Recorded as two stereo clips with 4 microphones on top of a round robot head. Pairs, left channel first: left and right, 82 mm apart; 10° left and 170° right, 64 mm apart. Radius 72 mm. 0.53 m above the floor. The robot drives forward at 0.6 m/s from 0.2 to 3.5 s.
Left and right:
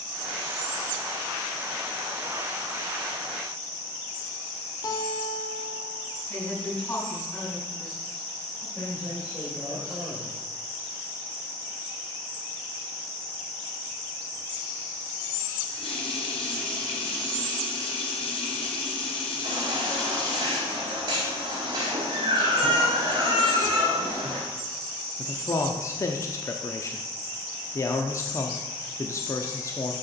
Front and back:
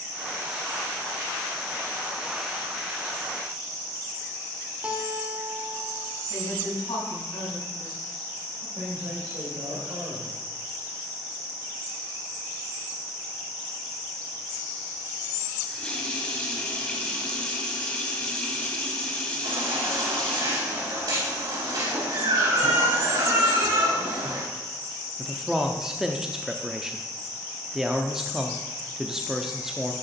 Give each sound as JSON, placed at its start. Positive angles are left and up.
{"t": 4.8, "sound": "a guitar", "azimuth_deg": 125, "distance_m": 1.8}
{"t": 6.3, "sound": "a woman speaking", "azimuth_deg": 20, "distance_m": 4.5}
{"t": 8.8, "sound": "a man speaking", "azimuth_deg": -170, "distance_m": 2.5}
{"t": 15.7, "sound": "a running tap", "azimuth_deg": 80, "distance_m": 2.0}
{"t": 19.4, "sound": "a baby crying", "azimuth_deg": -135, "distance_m": 2.5}
{"t": 25.2, "sound": "a man speaking", "azimuth_deg": 110, "distance_m": 0.8}